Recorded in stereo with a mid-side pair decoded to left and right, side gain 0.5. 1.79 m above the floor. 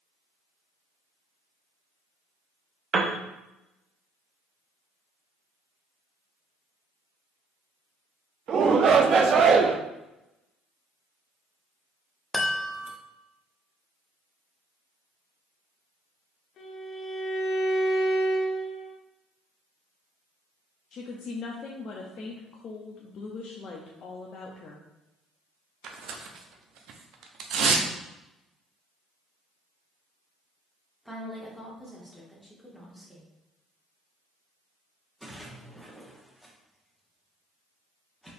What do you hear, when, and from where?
2.9 s a piano: 50° right, 0.6 m
8.5 s a shout: 55° right, 0.6 m
12.3 s a chime: 30° left, 0.6 m
16.6 s a violin: 65° left, 0.9 m
20.9 s a woman speaking: 55° left, 0.6 m
25.8 s tearing paper: 65° right, 0.6 m
31.1 s a woman speaking: straight ahead, 1.2 m
35.2 s a splash: 15° right, 1.2 m